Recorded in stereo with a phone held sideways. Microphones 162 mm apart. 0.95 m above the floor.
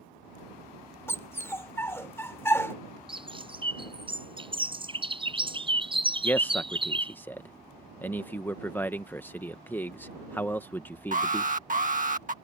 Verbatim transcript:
Yes, Socrates, he said. And if you were providing for a city of pigs, how else would you feed the beast?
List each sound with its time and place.
1.1 s a dog barking: 15° left (ahead or behind)
3.1 s a bird: 30° right (ahead or behind)
6.2 s a man speaking: 10° left (ahead or behind)
11.1 s an alarm: 55° right (ahead or behind)